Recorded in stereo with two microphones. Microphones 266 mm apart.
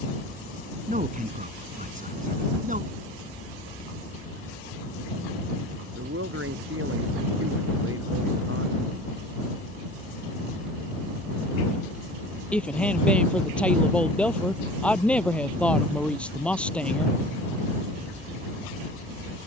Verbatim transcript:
No can go, my sons. No. Bewildering feelings that Hewitt laid hold upon him. If it hadn't been for the tale of Old Duffer, I'd never have thought of Maurice the Mustanger.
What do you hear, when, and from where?
0.9 s a man speaking: 30° right (ahead or behind)
5.9 s a man speaking: 55° right (ahead or behind)
12.5 s a woman speaking: 5° left (ahead or behind)
18.0 s crumpling: 80° right